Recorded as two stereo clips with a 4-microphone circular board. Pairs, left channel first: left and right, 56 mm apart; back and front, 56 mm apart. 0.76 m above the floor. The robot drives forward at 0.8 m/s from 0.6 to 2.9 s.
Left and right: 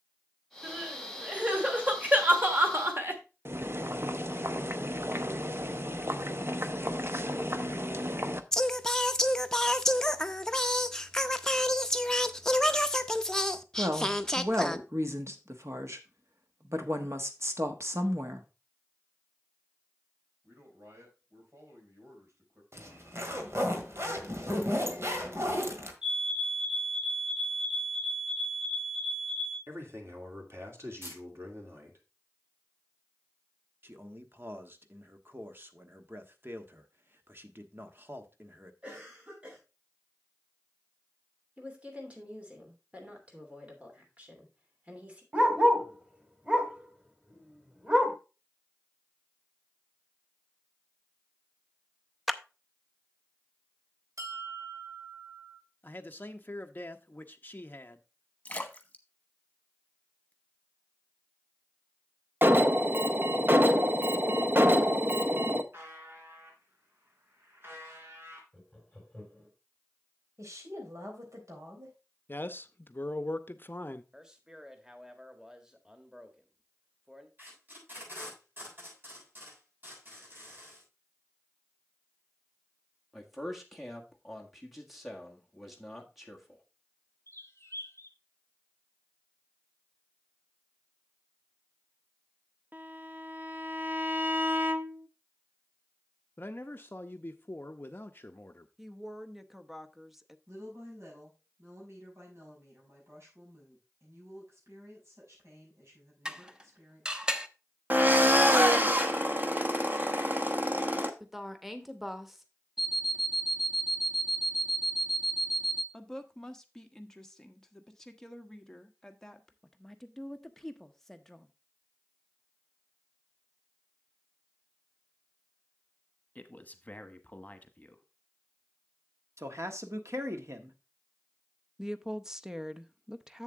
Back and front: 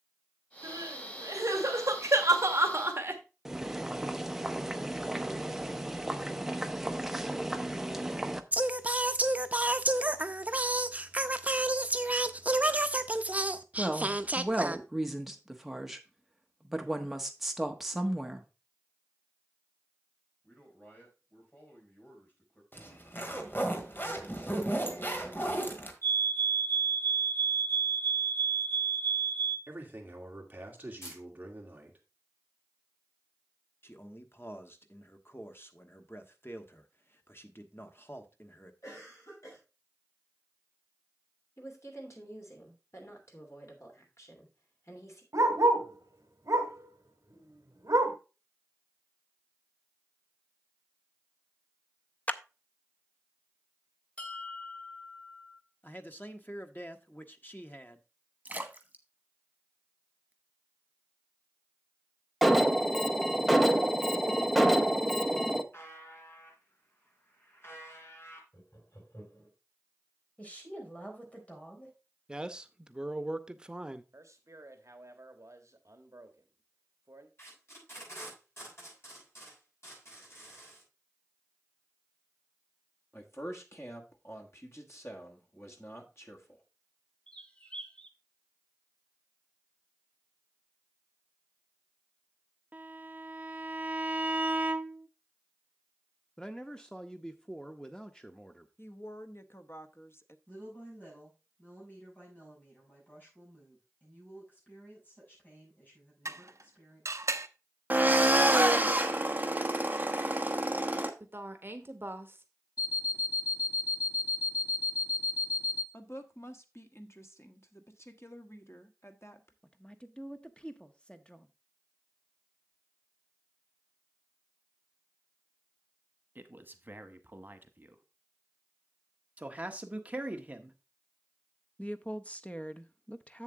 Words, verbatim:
Well, Santa well, Claus. Reasoned Defarge, but one must stop somewhere. We don't riot. We're following the orders to clear. Everything, however, passed as usual during the night. She only paused in her course when her breath failed her, but she did not halt in her... He was given to musing, but not to avoidable action, and he... Se- I had the same fear of death which she had. Is she in love with the dog? Yes, the girl worked it fine. Her spirit, however, was unbroken. For an... My first camp on Puget Sound was not cheerful. But I never saw you before without your mortar. He wore knickerbockers. At little by little, millimeter by millimeter, my brush will move, and you will experience such pain as you have never experienced. But there ain't a bus. A book must be interesting to the particular reader at that. What am I to do with the people? Said Dron. It was very polite of you. So Hassebu carried him. Leopold stared, looked half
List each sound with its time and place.
0.6 s crying: 20° right, 3 m; by 3.2 s 45° right, 1.3 m
3.5 s boiling: 80° right, 0.7 m
8.5 s singing: 25° left, 0.6 m
13.8 s a woman speaking: 85° right, 1.3 m
20.4 s a man speaking: 120° right, 4.5 m
22.7 s a zipper: 125° right, 1.6 m
26.0 s a fire alarm: 165° right, 2.5 m
29.7 s a man speaking: 55° right, 2.5 m
31.0 s a camera shutter: 135° right, 4.5 m
33.8 s a man speaking: 135° right, 1.2 m
38.8 s a cough: 155° right, 4.5 m
41.6 s a woman speaking: 155° right, 2.5 m
45.3 s a dog barking: 20° right, 1.7 m
52.3 s a clap: straight behind, 0.5 m
54.2 s a bell: 115° right, 1.3 m
55.8 s a man speaking: 135° left, 0.7 m
58.5 s a splash: 40° left, 1.1 m
62.4 s an alarm: 90° right, 0.7 m
65.7 s a buzzer: 135° right, 2.5 m
68.5 s laughter: 175° left, 4 m
70.4 s a woman speaking: 115° right, 3.5 m
72.3 s a man speaking: 70° left, 0.6 m
74.1 s a man speaking: 10° right, 1.3 m
77.4 s tape being pulled: 140° right, 7 m
83.1 s a man speaking: 175° right, 1.5 m
87.3 s a bird: 115° left, 1.1 m
92.7 s a violin: 50° right, 0.5 m
96.4 s a man speaking: 110° left, 0.6 m
98.8 s a woman speaking: 175° right, 0.7 m
100.5 s a woman speaking: 125° right, 6 m
106.2 s dishes clattering: 15° right, 0.7 m
107.9 s a drill: 45° right, 1.0 m
111.2 s a woman speaking: 5° right, 1.1 m
112.8 s an alarm clock: 175° right, 0.6 m
115.9 s a woman speaking: 170° left, 1.1 m
119.6 s a woman speaking: 160° left, 0.7 m
126.3 s a man speaking: 40° left, 0.9 m
129.4 s a man speaking: 65° right, 1.2 m
131.8 s a woman speaking: 155° right, 0.5 m